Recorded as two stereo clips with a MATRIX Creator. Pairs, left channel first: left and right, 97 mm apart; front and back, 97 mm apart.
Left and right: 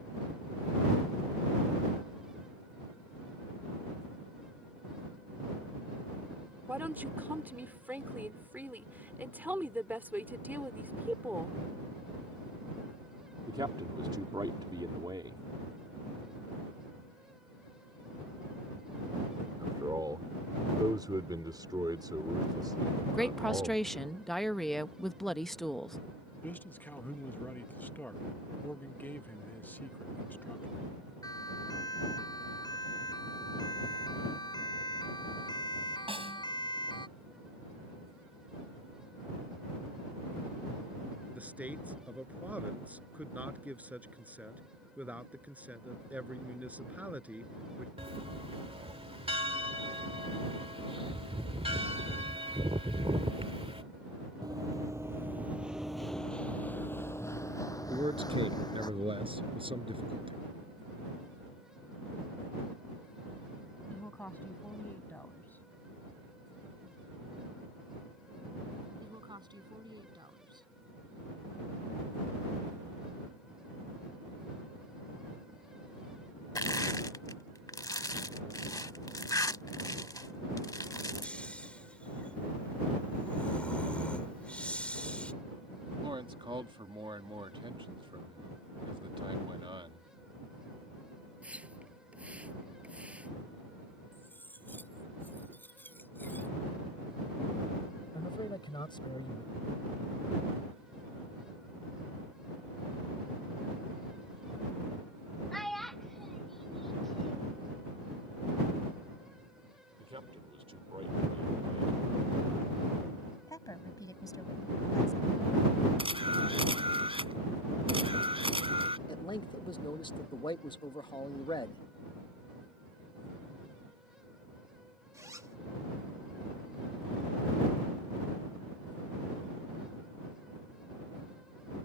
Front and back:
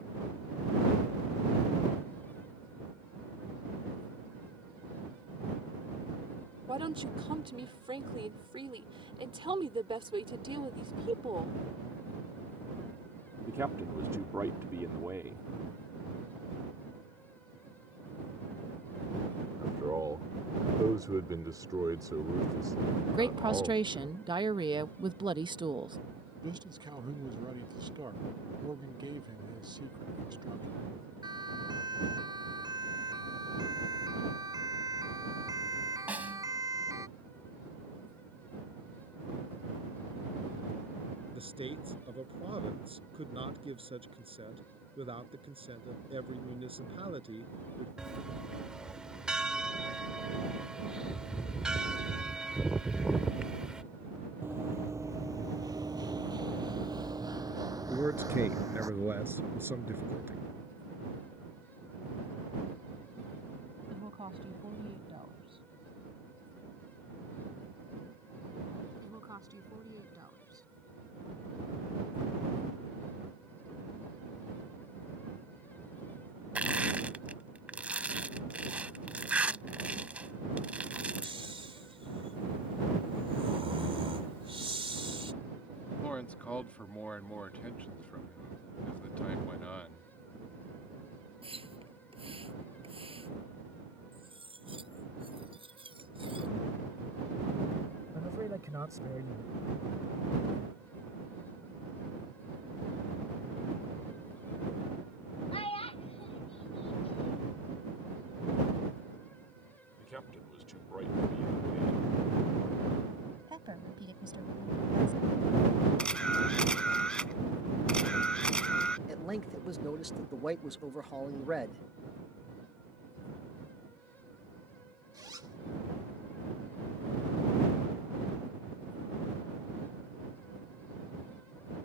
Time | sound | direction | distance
6.7 | a woman speaking | 160° right | ?
13.5 | a man speaking | 125° right | ?
19.6 | a man speaking | 130° right | ?
23.1 | a woman speaking | 175° left | ?
26.4 | a man speaking | 155° left | ?
31.2 | a siren | 140° left | ?
36.1 | a snare drum | 105° right | ?
41.3 | a man speaking | 165° right | ?
48.0 | a bell | 100° right | ?
54.4 | running footsteps | 120° right | ?
57.9 | a man speaking | 115° right | ?
63.9 | a woman speaking | 160° left | ?
69.0 | a woman speaking | 130° right | ?
76.5 | crushing | 110° left | ?
81.2 | snoring | 165° left | ?
86.0 | a man speaking | 75° right | ?
91.4 | a splash | 165° right | ?
94.1 | cutlery clinking | 160° left | ?
98.1 | a man speaking | 125° left | ?
105.5 | a child speaking | 5° left | ?
110.0 | a man speaking | 90° right | ?
113.5 | a woman speaking | 140° left | ?
116.0 | a camera shutter | 80° right | ?
119.1 | a man speaking | 95° left | ?
125.1 | a zipper | 140° right | ?